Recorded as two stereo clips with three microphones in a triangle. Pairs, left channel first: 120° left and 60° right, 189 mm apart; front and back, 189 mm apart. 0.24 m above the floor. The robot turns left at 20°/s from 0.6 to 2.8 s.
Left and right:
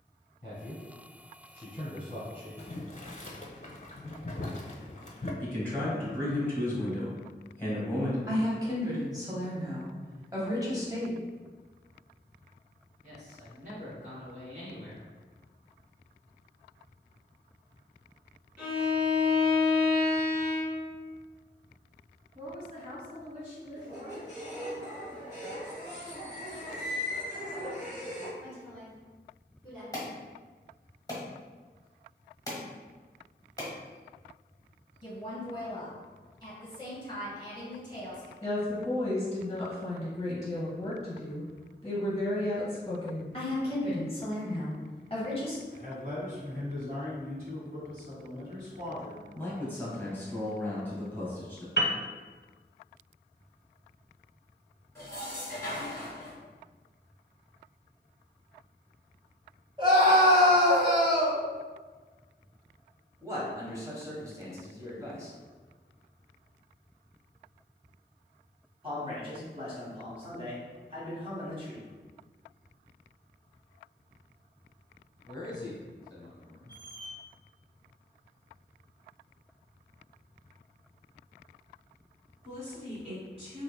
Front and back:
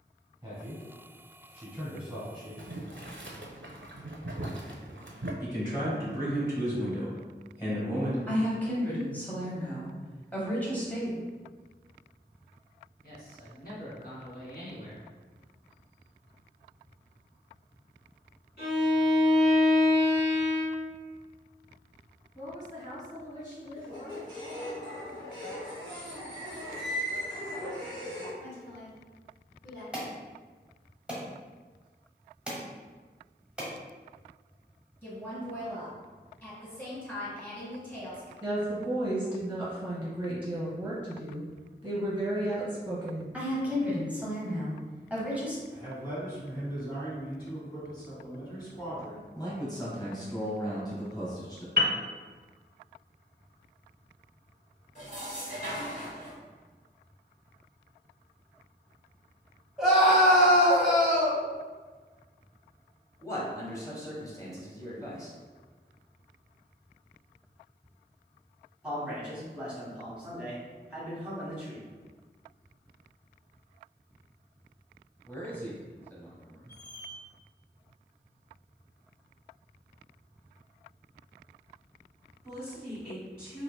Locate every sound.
0.4 s a man speaking: 125° left, 1.3 m; by 2.9 s 80° left, 1.3 m
2.6 s boiling: straight behind, 0.6 m; by 5.3 s 175° left, 0.6 m
5.4 s a man speaking: 50° left, 1.7 m
8.3 s a woman speaking: 65° right, 1.0 m
13.0 s a man speaking: 20° right, 1.8 m
18.6 s a violin: 20° left, 1.6 m
22.4 s a woman speaking: 55° right, 1.8 m
23.8 s a squeak: 60° right, 1.4 m
28.4 s a woman speaking: 20° left, 1.7 m
29.9 s an alarm: 105° left, 1.0 m
35.0 s a woman speaking: 70° left, 1.8 m
38.4 s a woman speaking: 135° left, 1.5 m
43.3 s a woman speaking: 105° left, 1.1 m
45.7 s a man speaking: 60° right, 1.8 m
49.4 s a man speaking: 50° left, 1.3 m
51.8 s a piano: 145° left, 0.5 m
55.0 s dishes clattering: 45° left, 1.7 m
59.8 s a scream: 95° right, 1.1 m
63.2 s a man speaking: 25° right, 0.9 m
68.8 s a man speaking: 100° right, 1.6 m
75.3 s a man speaking: 70° left, 1.2 m
76.7 s a squeak: straight ahead, 0.7 m
82.4 s a woman speaking: 100° right, 1.7 m